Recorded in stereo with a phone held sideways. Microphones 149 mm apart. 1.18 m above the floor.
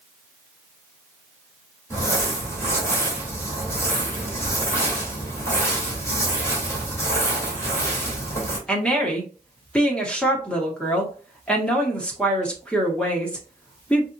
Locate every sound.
1.9 s crumpling: 20° left (ahead or behind), 2.5 m
8.7 s a woman speaking: 5° left (ahead or behind), 1.6 m